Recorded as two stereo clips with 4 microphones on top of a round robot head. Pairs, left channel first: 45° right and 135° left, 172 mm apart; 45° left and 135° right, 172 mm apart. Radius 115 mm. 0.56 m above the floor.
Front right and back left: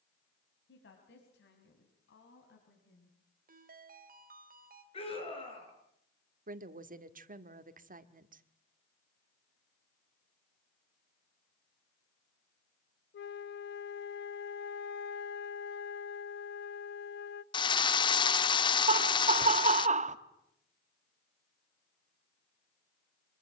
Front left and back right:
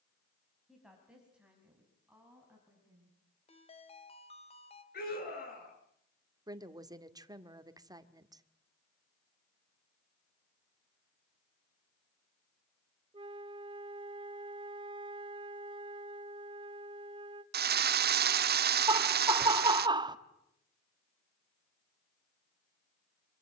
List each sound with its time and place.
0.7 s a woman speaking: 45° right, 4 m; by 3.1 s 55° right, 5.5 m
3.5 s a ringtone: 100° left, 2.5 m
4.9 s a scream: 10° left, 9.5 m
6.5 s a woman speaking: 160° left, 1.7 m
13.1 s a flute: 70° right, 0.6 m
17.5 s a drill: 110° right, 0.7 m
18.9 s laughter: 165° left, 1.0 m